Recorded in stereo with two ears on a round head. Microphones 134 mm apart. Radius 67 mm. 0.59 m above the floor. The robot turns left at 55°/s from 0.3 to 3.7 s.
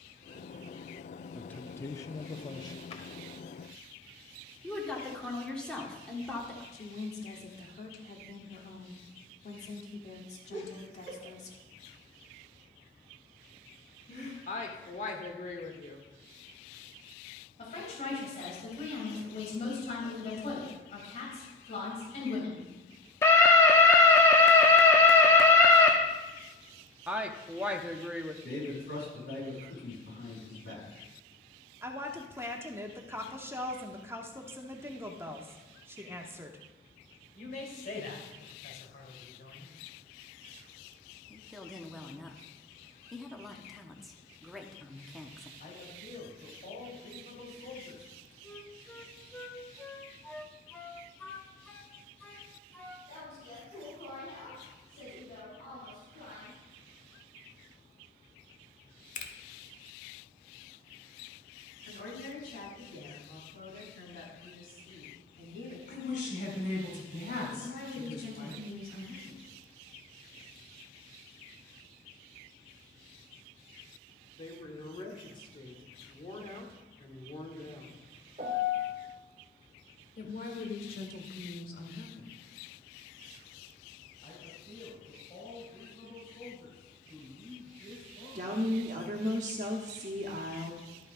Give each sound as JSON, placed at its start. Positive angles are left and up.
{"t": 1.3, "sound": "a man speaking", "side_deg": 5, "distance_m": 0.6}
{"t": 2.9, "sound": "a drawer", "side_deg": 40, "distance_m": 1.3}
{"t": 4.6, "sound": "a woman speaking", "side_deg": 5, "distance_m": 1.7}
{"t": 6.7, "sound": "a woman speaking", "side_deg": 50, "distance_m": 1.7}
{"t": 10.5, "sound": "laughter", "side_deg": 45, "distance_m": 5.5}
{"t": 14.5, "sound": "a woman speaking", "side_deg": 50, "distance_m": 1.6}
{"t": 17.6, "sound": "a woman speaking", "side_deg": 45, "distance_m": 3.0}
{"t": 23.2, "sound": "a scream", "side_deg": 15, "distance_m": 0.7}
{"t": 27.1, "sound": "a woman speaking", "side_deg": -10, "distance_m": 0.6}
{"t": 28.4, "sound": "a man speaking", "side_deg": 80, "distance_m": 5.0}
{"t": 31.8, "sound": "a woman speaking", "side_deg": -15, "distance_m": 0.8}
{"t": 37.4, "sound": "a man speaking", "side_deg": 60, "distance_m": 3.0}
{"t": 41.3, "sound": "a woman speaking", "side_deg": 0, "distance_m": 0.9}
{"t": 45.6, "sound": "a man speaking", "side_deg": 50, "distance_m": 3.5}
{"t": 48.4, "sound": "a flute", "side_deg": 10, "distance_m": 0.9}
{"t": 53.1, "sound": "a woman speaking", "side_deg": 45, "distance_m": 5.5}
{"t": 59.1, "sound": "a finger snap", "side_deg": 55, "distance_m": 1.1}
{"t": 61.9, "sound": "a woman speaking", "side_deg": 70, "distance_m": 5.0}
{"t": 65.9, "sound": "a woman speaking", "side_deg": 60, "distance_m": 3.0}
{"t": 67.5, "sound": "a woman speaking", "side_deg": 80, "distance_m": 3.5}
{"t": 74.4, "sound": "a woman speaking", "side_deg": 35, "distance_m": 1.7}
{"t": 78.4, "sound": "a piano", "side_deg": -35, "distance_m": 2.0}
{"t": 80.2, "sound": "a woman speaking", "side_deg": 65, "distance_m": 2.0}
{"t": 84.2, "sound": "a man speaking", "side_deg": 35, "distance_m": 3.0}
{"t": 88.3, "sound": "a woman speaking", "side_deg": -50, "distance_m": 1.1}